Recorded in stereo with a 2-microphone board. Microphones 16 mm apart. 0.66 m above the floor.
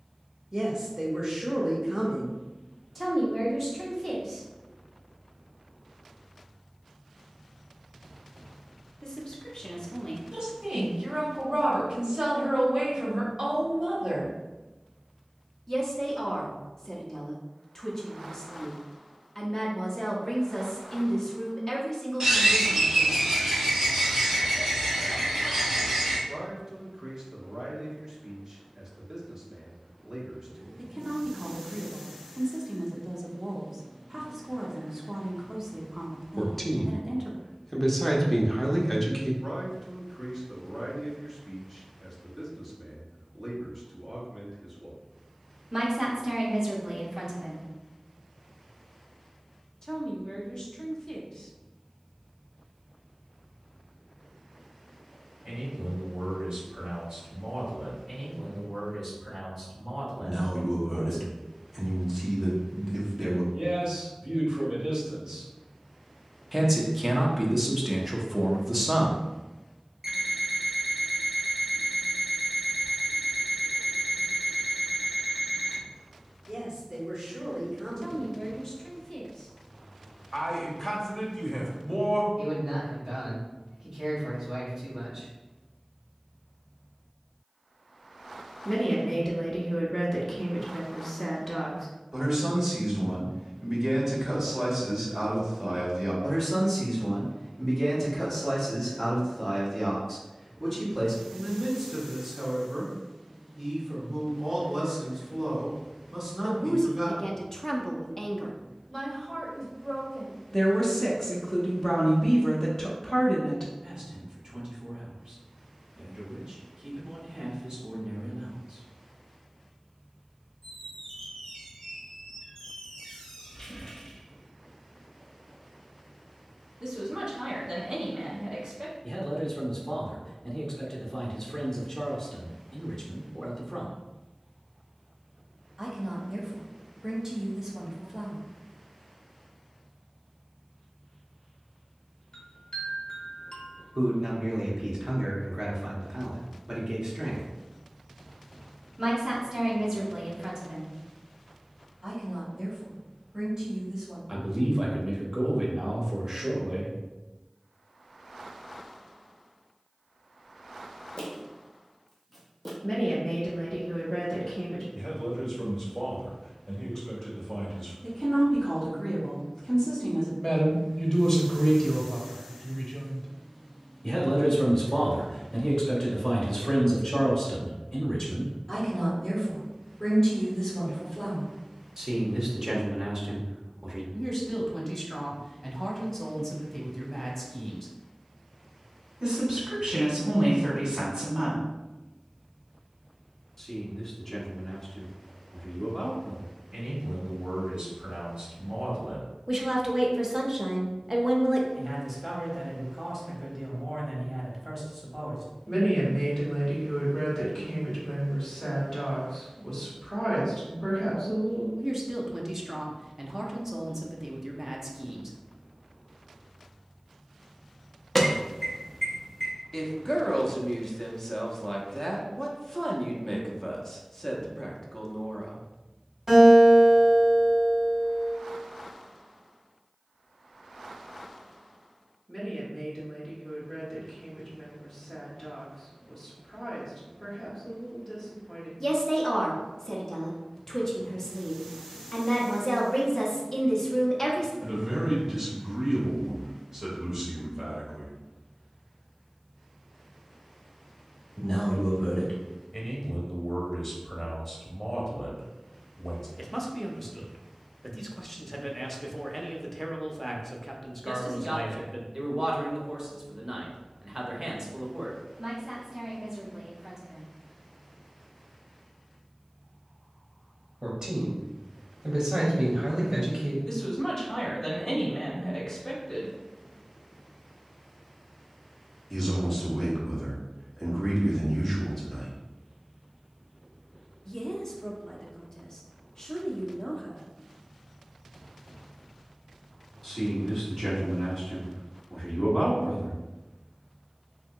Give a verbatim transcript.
Yes, they were surely coming. Tell me where your strength is. The subscription is only... Just think, your Uncle Robert can sell her away from her own mother. Yes, they are, said Adela, twitching her sleeve. And Mademoiselle brings us in this room every single Sunday night. Strive to increase the variety of your speech as the businessman labors to. It cannot be called a credo, consisting as it does of wolves, half a score of them squatting closely upon the fourteen. And an enterer. And besides being highly educated, strive to increase the variety of your speech as the businessman labors to augment his wealth. Mike sat staring miserably in front of him. Tell me where your strength is. In England, the word is pronounced maudlin. In England, the word is pronounced maudlin. Now you will heard it, and you will see that if there were... Yes, viewed from a distance. Hence, it cannot be the substantial form of the sun. Yes, they were surely coming. Tell me where your strength is. I am confident you have more... He would not have gone. He cared for his wife too much. Many a naked lady who had read that Cambridge men were sad dogs. But her son seized one and began to cut slices out of the thigh of the ox. But her son seized one and began to cut slices out of the thigh of the ox, which he placed. In the midst of this, however, he from whom all blessings flow must not be forgotten. Began to tremble with anger. My heart is broken. There were six, including Brownie Beaver, that took part in it. Asked him for twenty-four hours, after which keep him on half his ordinary allowance. This was much higher than any man had expected. He had letters from his father, and he expected to find his friends of Charleston, in Richmond, or at the front. I cannot, therefore, bring to you this wonderful flower. Food not merely appeased hunger and gratified the palate, but it gave strength. Mike sat staring miserably in front of him. I cannot, therefore, bring to you this one. I believe I could make a go of it now for a short way. Many a maiden lady who had read that Cambridge... He had letters from his father, and he expected to find his... It cannot be called agreeable, consisting as a... Madam, you do us a great deal of honor, he rejoined. He had letters from his father, and he expected to find his friends of Charleston, in Richmond. I cannot, therefore, bring to you this wonderful flower. Seeing this, the gentleman asked him, what are you... We are still twenty strong, and heart and soul in sympathy with your bad schemes. The subscription is only thirty cents a month. Seeing this, the gentleman asked him, what are you about? In England, the word is pronounced maudlin. We shall have to wait for sunshine, and when will it... He had discovered that it would cost a good deal more than he had at first supposed. Many a maiden lady who had read that Cambridge men were sad dogs was surprised, perhaps a little. We are still twenty strong, and heart and soul in sympathy with your bad schemes. If girls amused themselves like that, what fun you'd make of us, said the practical Nora. Many a maiden lady who had read that Cambridge men were sad dogs was surprised, perhaps a little disappointed. Yes, they are, said Adela, twitching her sleeve. And Mademoiselle brings us in this room every... And a very disagreeable woman, said Lucy emphatically. Now you have heard it. In England, the word is pronounced maudlin. It must be understood that these questions had been asked before any of the terrible facts of Captain Scarborough's life had been... They were watering the horses for the night, and had their hands full of work. Mike sat staring miserably in front of him. Fourteen. And besides being highly educated... This was much higher than any man had expected. He is almost awake, Mother, and greedier than usual tonight. Yes, replied the Countess. Surely you know her. Seeing this, the gentleman asked him, what are you about, brother?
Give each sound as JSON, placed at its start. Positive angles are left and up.
{"t": 0.5, "sound": "a woman speaking", "side_deg": -30, "distance_m": 0.7}
{"t": 3.0, "sound": "a woman speaking", "side_deg": 0, "distance_m": 1.3}
{"t": 9.0, "sound": "a woman speaking", "side_deg": 45, "distance_m": 0.8}
{"t": 10.3, "sound": "a woman speaking", "side_deg": -60, "distance_m": 1.3}
{"t": 15.7, "sound": "a woman speaking", "side_deg": 30, "distance_m": 0.8}
{"t": 22.2, "sound": "a bird", "side_deg": -35, "distance_m": 1.5}
{"t": 26.3, "sound": "a man speaking", "side_deg": -25, "distance_m": 1.1}
{"t": 30.8, "sound": "a woman speaking", "side_deg": -20, "distance_m": 0.6}
{"t": 36.4, "sound": "a man speaking", "side_deg": 20, "distance_m": 0.6}
{"t": 39.4, "sound": "a man speaking", "side_deg": 5, "distance_m": 0.9}
{"t": 45.7, "sound": "a woman speaking", "side_deg": -30, "distance_m": 0.8}
{"t": 49.8, "sound": "a woman speaking", "side_deg": 50, "distance_m": 0.7}
{"t": 55.5, "sound": "a man speaking", "side_deg": -55, "distance_m": 1.8}
{"t": 58.1, "sound": "a man speaking", "side_deg": 10, "distance_m": 1.5}
{"t": 60.2, "sound": "a man speaking", "side_deg": -10, "distance_m": 1.1}
{"t": 63.5, "sound": "a man speaking", "side_deg": -55, "distance_m": 1.4}
{"t": 66.5, "sound": "a man speaking", "side_deg": -10, "distance_m": 0.6}
{"t": 70.0, "sound": "an alarm clock", "side_deg": -15, "distance_m": 1.0}
{"t": 76.5, "sound": "a woman speaking", "side_deg": -40, "distance_m": 1.4}
{"t": 78.0, "sound": "a woman speaking", "side_deg": 45, "distance_m": 0.9}
{"t": 80.3, "sound": "a man speaking", "side_deg": 20, "distance_m": 0.8}
{"t": 82.4, "sound": "a man speaking", "side_deg": -25, "distance_m": 1.5}
{"t": 88.7, "sound": "a woman speaking", "side_deg": 0, "distance_m": 0.9}
{"t": 92.1, "sound": "a man speaking", "side_deg": -20, "distance_m": 1.9}
{"t": 96.2, "sound": "a man speaking", "side_deg": 20, "distance_m": 1.3}
{"t": 101.3, "sound": "a man speaking", "side_deg": -15, "distance_m": 1.0}
{"t": 106.4, "sound": "a woman speaking", "side_deg": 30, "distance_m": 0.5}
{"t": 108.9, "sound": "a woman speaking", "side_deg": 20, "distance_m": 2.0}
{"t": 110.5, "sound": "a woman speaking", "side_deg": 20, "distance_m": 0.5}
{"t": 113.8, "sound": "a man speaking", "side_deg": -50, "distance_m": 1.6}
{"t": 120.6, "sound": "a squeak", "side_deg": 35, "distance_m": 0.8}
{"t": 126.8, "sound": "a woman speaking", "side_deg": -50, "distance_m": 1.3}
{"t": 129.0, "sound": "a man speaking", "side_deg": 35, "distance_m": 0.7}
{"t": 135.8, "sound": "a woman speaking", "side_deg": -25, "distance_m": 0.8}
{"t": 142.3, "sound": "a chime", "side_deg": 60, "distance_m": 0.8}
{"t": 143.9, "sound": "a man speaking", "side_deg": -40, "distance_m": 0.9}
{"t": 149.0, "sound": "a woman speaking", "side_deg": -30, "distance_m": 1.3}
{"t": 152.0, "sound": "a woman speaking", "side_deg": -40, "distance_m": 1.5}
{"t": 154.3, "sound": "a man speaking", "side_deg": -20, "distance_m": 0.7}
{"t": 161.2, "sound": "footsteps", "side_deg": 45, "distance_m": 1.1}
{"t": 162.8, "sound": "a woman speaking", "side_deg": 45, "distance_m": 1.7}
{"t": 164.9, "sound": "a man speaking", "side_deg": 25, "distance_m": 1.9}
{"t": 168.0, "sound": "a woman speaking", "side_deg": 20, "distance_m": 1.1}
{"t": 170.4, "sound": "a man speaking", "side_deg": 35, "distance_m": 0.8}
{"t": 174.0, "sound": "a man speaking", "side_deg": 35, "distance_m": 0.9}
{"t": 178.7, "sound": "a woman speaking", "side_deg": 15, "distance_m": 1.8}
{"t": 182.0, "sound": "a man speaking", "side_deg": -30, "distance_m": 0.7}
{"t": 184.1, "sound": "a woman speaking", "side_deg": 25, "distance_m": 0.9}
{"t": 189.2, "sound": "a woman speaking", "side_deg": -60, "distance_m": 1.8}
{"t": 193.6, "sound": "a man speaking", "side_deg": 25, "distance_m": 0.7}
{"t": 196.7, "sound": "a man speaking", "side_deg": -65, "distance_m": 1.7}
{"t": 199.5, "sound": "a woman speaking", "side_deg": -25, "distance_m": 0.6}
{"t": 201.7, "sound": "a man speaking", "side_deg": 5, "distance_m": 0.8}
{"t": 205.7, "sound": "a woman speaking", "side_deg": 30, "distance_m": 1.7}
{"t": 211.8, "sound": "a woman speaking", "side_deg": -20, "distance_m": 0.6}
{"t": 218.2, "sound": "an alarm", "side_deg": 10, "distance_m": 0.5}
{"t": 219.7, "sound": "a woman speaking", "side_deg": 30, "distance_m": 0.6}
{"t": 226.3, "sound": "a guitar", "side_deg": -25, "distance_m": 1.7}
{"t": 232.3, "sound": "a woman speaking", "side_deg": 20, "distance_m": 1.5}
{"t": 238.8, "sound": "a woman speaking", "side_deg": 25, "distance_m": 0.8}
{"t": 244.6, "sound": "a man speaking", "side_deg": -20, "distance_m": 0.9}
{"t": 251.4, "sound": "a man speaking", "side_deg": 45, "distance_m": 0.7}
{"t": 252.7, "sound": "a man speaking", "side_deg": 25, "distance_m": 0.9}
{"t": 256.4, "sound": "a man speaking", "side_deg": 15, "distance_m": 0.6}
{"t": 261.1, "sound": "a man speaking", "side_deg": -30, "distance_m": 0.7}
{"t": 265.4, "sound": "a woman speaking", "side_deg": -25, "distance_m": 0.8}
{"t": 270.8, "sound": "a man speaking", "side_deg": -45, "distance_m": 0.8}
{"t": 273.6, "sound": "a woman speaking", "side_deg": 25, "distance_m": 0.9}
{"t": 279.1, "sound": "a man speaking", "side_deg": 10, "distance_m": 1.2}
{"t": 284.2, "sound": "a woman speaking", "side_deg": 40, "distance_m": 0.7}
{"t": 290.0, "sound": "a man speaking", "side_deg": 20, "distance_m": 1.6}